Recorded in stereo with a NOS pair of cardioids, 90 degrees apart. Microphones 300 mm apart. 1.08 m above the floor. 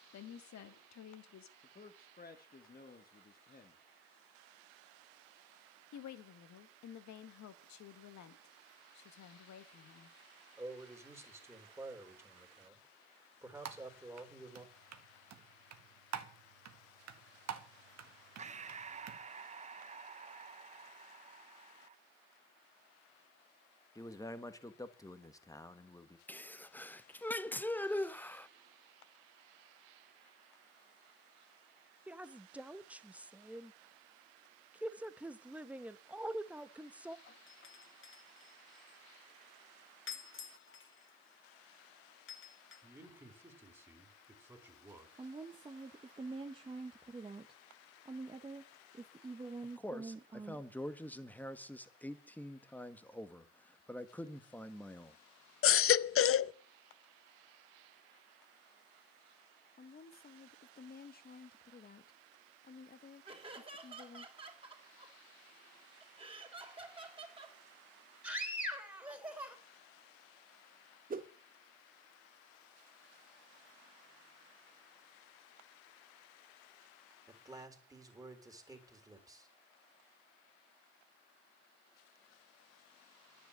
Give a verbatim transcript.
Then he said, turning to his... The clerk scratched his nose with his pen. He waited a little, in the vain hope that she would relent. She turned away from him. Oh, it is useless to inquire, returned the Count. Perhaps, after all, he was not... He was very much looked up to in this town, and will be... He has doubts, you say, and gives up his living and all without consult. The inconsistency, if such it was. On one side is the man trying to put it out. On the other is the evil one. Of course, I on. found George's and Harris's eighteen times over, but I couldn't find my own. On one side is the man trying to put it out. On the other is the evil one. At last these words escaped his lips.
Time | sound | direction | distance
0.1 | a woman speaking | 65° left | 1.8 m
1.6 | a man speaking | 30° left | 1.4 m
5.9 | a woman speaking | 70° left | 1.5 m
10.6 | a man speaking | 10° right | 3.5 m
13.7 | typing on a keyboard | 65° right | 1.8 m
18.4 | breathing | 25° right | 0.6 m
23.9 | a man speaking | 10° left | 1.5 m
26.3 | a sneeze | 5° left | 0.6 m
32.1 | a woman speaking | 5° right | 0.9 m
37.3 | a doorbell | 45° left | 2 m
42.8 | a man speaking | 10° right | 4 m
45.2 | a woman speaking | 15° right | 1.2 m
49.6 | a man speaking | 5° left | 1.3 m
55.6 | a baby crying | 50° left | 0.6 m
59.8 | a woman speaking | 30° left | 0.9 m
63.2 | laughter | 20° right | 4 m
68.2 | a scream | 10° right | 4 m
71.1 | a whoosh | 30° right | 1.4 m
77.3 | a man speaking | 10° right | 3.5 m